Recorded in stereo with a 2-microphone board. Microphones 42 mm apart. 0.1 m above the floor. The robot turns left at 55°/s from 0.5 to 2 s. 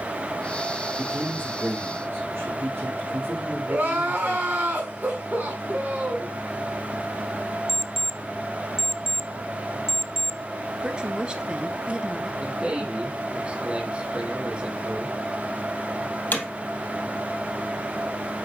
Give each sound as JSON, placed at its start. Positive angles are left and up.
{"t": 1.0, "sound": "a man speaking", "azimuth_deg": -20, "distance_m": 4.5}
{"t": 3.7, "sound": "crying", "side_deg": -40, "distance_m": 5.0}
{"t": 7.7, "sound": "an alarm clock", "side_deg": -5, "distance_m": 0.5}
{"t": 10.8, "sound": "a woman speaking", "side_deg": -20, "distance_m": 1.4}
{"t": 12.4, "sound": "a man speaking", "side_deg": -30, "distance_m": 3.0}
{"t": 16.3, "sound": "hammering", "side_deg": 40, "distance_m": 2.5}